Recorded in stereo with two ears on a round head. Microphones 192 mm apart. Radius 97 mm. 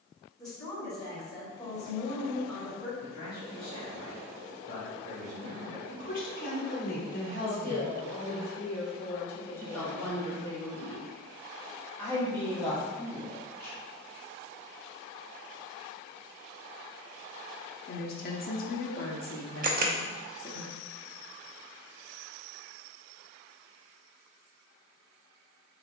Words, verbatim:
The strongest accent falls normally on the foot. Right, very good. Push can believe it helps him. Still, only three or four took it. He felt wonderfully relieved. I'm being a fool. And there's ten cents for your garden seed meditation.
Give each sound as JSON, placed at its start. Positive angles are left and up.
{"t": 0.4, "sound": "a woman speaking", "side_deg": 15, "distance_m": 1.7}
{"t": 3.0, "sound": "a man speaking", "side_deg": 45, "distance_m": 1.2}
{"t": 5.9, "sound": "a woman speaking", "side_deg": 40, "distance_m": 1.7}
{"t": 7.5, "sound": "a woman speaking", "side_deg": 50, "distance_m": 1.7}
{"t": 9.6, "sound": "a woman speaking", "side_deg": 10, "distance_m": 1.1}
{"t": 12.0, "sound": "a man speaking", "side_deg": 10, "distance_m": 0.9}
{"t": 17.9, "sound": "a woman speaking", "side_deg": 45, "distance_m": 0.9}
{"t": 19.6, "sound": "a camera shutter", "side_deg": -40, "distance_m": 0.6}